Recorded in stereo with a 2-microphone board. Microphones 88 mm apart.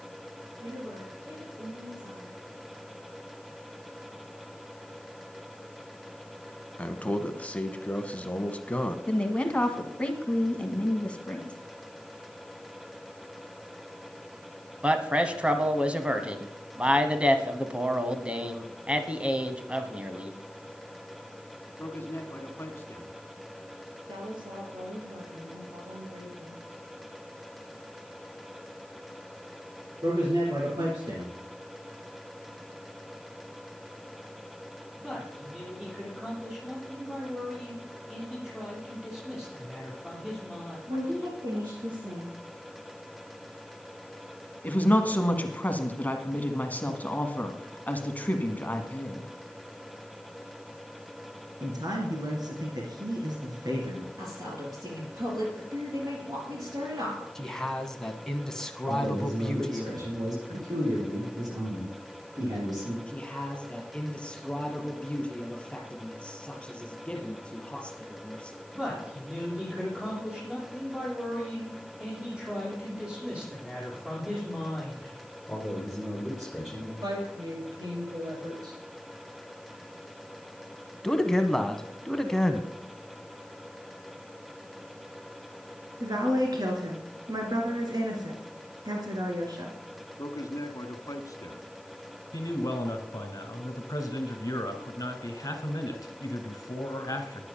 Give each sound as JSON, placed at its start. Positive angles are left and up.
{"t": 0.6, "sound": "a woman speaking", "side_deg": -45, "distance_m": 5.0}
{"t": 6.8, "sound": "a man speaking", "side_deg": 15, "distance_m": 1.0}
{"t": 9.1, "sound": "a woman speaking", "side_deg": 10, "distance_m": 1.5}
{"t": 14.8, "sound": "a man speaking", "side_deg": -15, "distance_m": 1.1}
{"t": 21.8, "sound": "a man speaking", "side_deg": 25, "distance_m": 1.7}
{"t": 24.1, "sound": "a woman speaking", "side_deg": -70, "distance_m": 4.0}
{"t": 30.0, "sound": "a man speaking", "side_deg": -60, "distance_m": 3.0}
{"t": 35.0, "sound": "a man speaking", "side_deg": -5, "distance_m": 5.5}
{"t": 40.9, "sound": "a woman speaking", "side_deg": -70, "distance_m": 5.0}
{"t": 44.6, "sound": "a woman speaking", "side_deg": 20, "distance_m": 1.6}
{"t": 51.6, "sound": "a man speaking", "side_deg": -55, "distance_m": 3.0}
{"t": 54.2, "sound": "a woman speaking", "side_deg": -60, "distance_m": 4.0}
{"t": 57.4, "sound": "a man speaking", "side_deg": 5, "distance_m": 1.2}
{"t": 58.9, "sound": "a man speaking", "side_deg": -50, "distance_m": 9.0}
{"t": 63.1, "sound": "a man speaking", "side_deg": 10, "distance_m": 5.0}
{"t": 68.7, "sound": "a man speaking", "side_deg": -10, "distance_m": 7.0}
{"t": 75.5, "sound": "a man speaking", "side_deg": 0, "distance_m": 5.0}
{"t": 77.0, "sound": "a woman speaking", "side_deg": -55, "distance_m": 4.5}
{"t": 81.0, "sound": "a man speaking", "side_deg": 5, "distance_m": 1.1}
{"t": 86.0, "sound": "a woman speaking", "side_deg": -55, "distance_m": 2.0}
{"t": 90.2, "sound": "a man speaking", "side_deg": 45, "distance_m": 1.3}
{"t": 92.3, "sound": "a man speaking", "side_deg": 45, "distance_m": 1.8}